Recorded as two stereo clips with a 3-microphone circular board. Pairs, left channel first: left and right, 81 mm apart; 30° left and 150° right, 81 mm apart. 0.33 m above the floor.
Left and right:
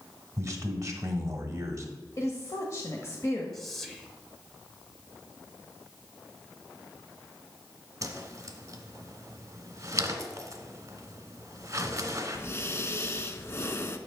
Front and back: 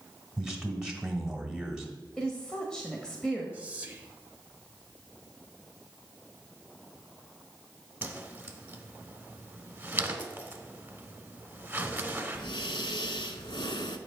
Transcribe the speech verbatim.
We stood straining our ears. It is such an experience. See.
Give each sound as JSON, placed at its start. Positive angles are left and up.
{"t": 0.4, "sound": "a man speaking", "azimuth_deg": -65, "distance_m": 1.5}
{"t": 2.2, "sound": "a woman speaking", "azimuth_deg": 105, "distance_m": 1.2}
{"t": 3.5, "sound": "whispering", "azimuth_deg": 175, "distance_m": 0.9}
{"t": 8.0, "sound": "a whoosh", "azimuth_deg": -95, "distance_m": 1.2}
{"t": 12.3, "sound": "breathing", "azimuth_deg": 35, "distance_m": 0.7}